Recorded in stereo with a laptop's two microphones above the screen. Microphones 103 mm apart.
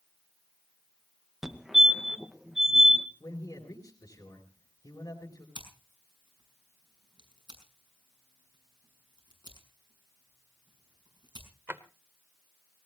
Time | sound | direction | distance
1.4 | a fire alarm | 5° right (ahead or behind) | 1.6 m
3.2 | a man speaking | 35° left (ahead or behind) | 4 m
5.5 | scissors | 45° right (ahead or behind) | 6.5 m
11.7 | a drawer | 20° right (ahead or behind) | 0.8 m